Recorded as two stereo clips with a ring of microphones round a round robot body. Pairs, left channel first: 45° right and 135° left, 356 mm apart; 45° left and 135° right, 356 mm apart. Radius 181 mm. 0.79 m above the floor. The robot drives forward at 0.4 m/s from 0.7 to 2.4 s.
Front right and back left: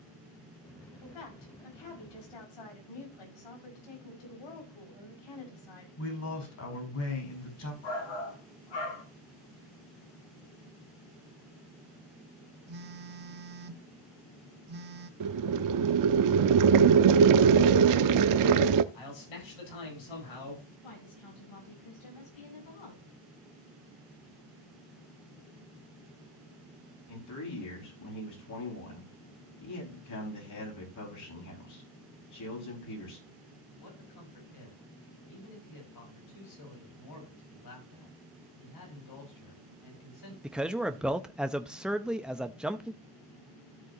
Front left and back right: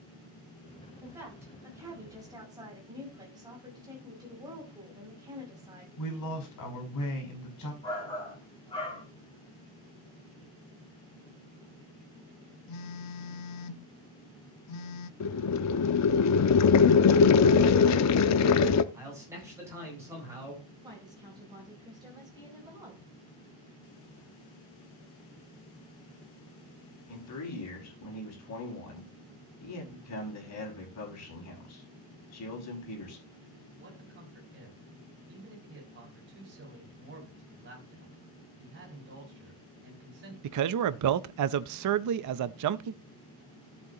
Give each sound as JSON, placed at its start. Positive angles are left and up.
{"t": 1.0, "sound": "a woman speaking", "azimuth_deg": -50, "distance_m": 6.0}
{"t": 6.0, "sound": "a man speaking", "azimuth_deg": 5, "distance_m": 5.5}
{"t": 7.8, "sound": "a shout", "azimuth_deg": -30, "distance_m": 8.5}
{"t": 12.7, "sound": "a phone buzzing", "azimuth_deg": 70, "distance_m": 0.9}
{"t": 15.2, "sound": "boiling", "azimuth_deg": 95, "distance_m": 0.6}
{"t": 18.9, "sound": "a man speaking", "azimuth_deg": -55, "distance_m": 8.5}
{"t": 20.8, "sound": "a woman speaking", "azimuth_deg": -55, "distance_m": 7.5}
{"t": 27.1, "sound": "a man speaking", "azimuth_deg": 0, "distance_m": 5.5}
{"t": 33.8, "sound": "a man speaking", "azimuth_deg": -75, "distance_m": 6.0}
{"t": 40.4, "sound": "a man speaking", "azimuth_deg": -140, "distance_m": 0.5}